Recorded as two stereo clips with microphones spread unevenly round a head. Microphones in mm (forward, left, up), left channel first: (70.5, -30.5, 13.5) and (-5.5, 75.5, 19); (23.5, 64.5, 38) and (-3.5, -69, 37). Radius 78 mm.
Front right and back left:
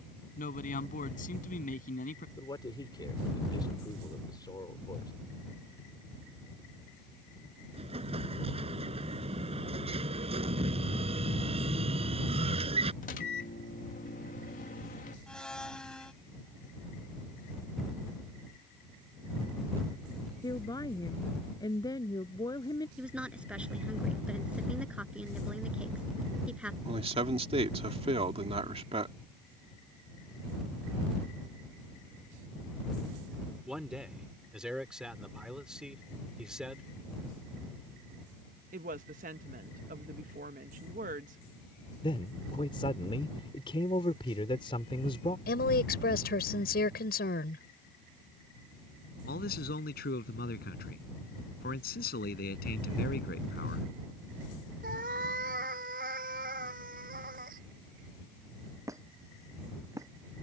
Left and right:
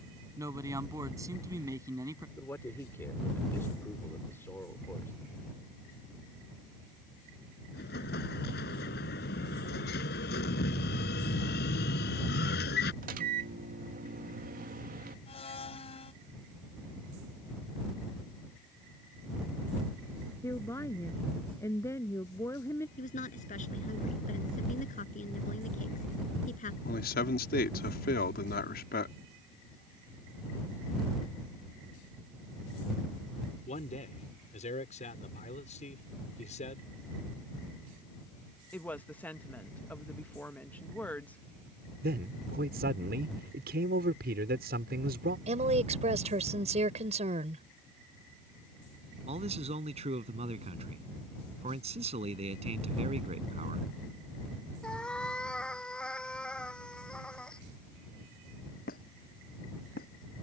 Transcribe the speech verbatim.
Nobody on board seemed to be making any pre- But what did he care? Disapproval of the sorrel horse. He'll buy him, and then he'll boil him. He was not especially hungry, but in sipping the coffee and nibbling the cakes, he passed. Only seven states have failed in that respect. One day, as Eric sat in the pilot's seat, he said, "It was the sentiment of the before-mentioned words." Then, quite suddenly, it came over Peter that something was wrong. Emily expressed her sincere concern. All this is only true of the mother country, for in Sicily they attained to very great power.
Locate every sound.
0.4 s a man speaking: 35° right
2.4 s a man speaking: 5° left
7.7 s an explosion: 85° left
13.0 s a microwave: 85° right
15.3 s a blender: 30° left
20.4 s a woman speaking: 5° left
23.0 s a woman speaking: 45° left
26.8 s a man speaking: 80° left
33.7 s a man speaking: 40° left
38.7 s a woman speaking: 155° left
42.0 s a man speaking: 115° right
45.5 s a woman speaking: 60° right
49.3 s a man speaking: 55° right
54.8 s a cat meowing: 165° left
58.9 s a squeak: 60° left